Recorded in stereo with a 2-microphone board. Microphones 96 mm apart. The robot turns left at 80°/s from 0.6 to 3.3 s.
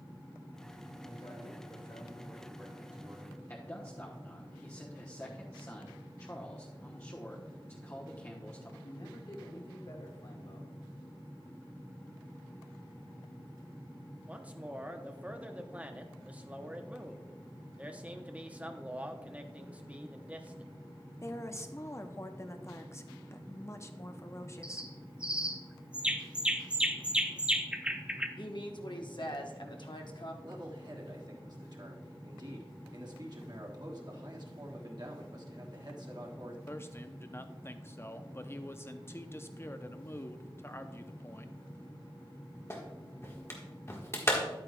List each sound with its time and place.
1.0 s a man speaking: 135° left, 2 m; by 3.4 s 50° right, 2 m
3.5 s a man speaking: 25° left (ahead or behind), 0.9 m
8.8 s a man speaking: 60° left (ahead or behind), 1.6 m
14.3 s a man speaking: 15° right (ahead or behind), 0.7 m
21.2 s a woman speaking: 30° left (ahead or behind), 0.7 m
24.6 s a bird: 10° right (ahead or behind), 0.7 m
28.4 s a woman speaking: 60° left (ahead or behind), 1.1 m
30.4 s a man speaking: 50° right (ahead or behind), 1.6 m
36.7 s a man speaking: 25° left (ahead or behind), 0.6 m
42.7 s a clap: 30° left (ahead or behind), 1.4 m